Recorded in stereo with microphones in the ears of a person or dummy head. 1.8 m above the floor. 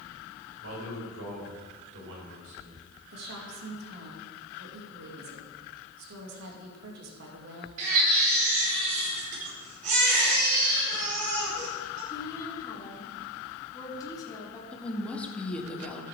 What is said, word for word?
While they would go, the one person. The shops in town were equally busy. Stores had to be purchased by the well. Someone must be at the gallery.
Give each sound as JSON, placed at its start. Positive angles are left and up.
{"t": 0.6, "sound": "a man speaking", "side_deg": -80, "distance_m": 4.0}
{"t": 3.1, "sound": "a woman speaking", "side_deg": -70, "distance_m": 2.5}
{"t": 7.8, "sound": "a baby crying", "side_deg": -40, "distance_m": 4.5}
{"t": 12.1, "sound": "a woman speaking", "side_deg": 20, "distance_m": 2.5}
{"t": 14.7, "sound": "a woman speaking", "side_deg": 10, "distance_m": 1.5}